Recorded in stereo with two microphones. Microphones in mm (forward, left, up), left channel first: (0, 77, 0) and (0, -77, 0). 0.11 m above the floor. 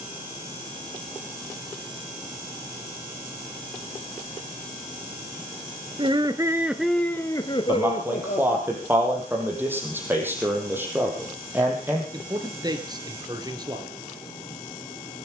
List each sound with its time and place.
6.0 s laughter: 35° right (ahead or behind), 1.4 m; by 8.7 s 55° left (ahead or behind), 2 m
7.7 s a man speaking: 15° right (ahead or behind), 5 m
12.1 s a man speaking: 25° right (ahead or behind), 2.5 m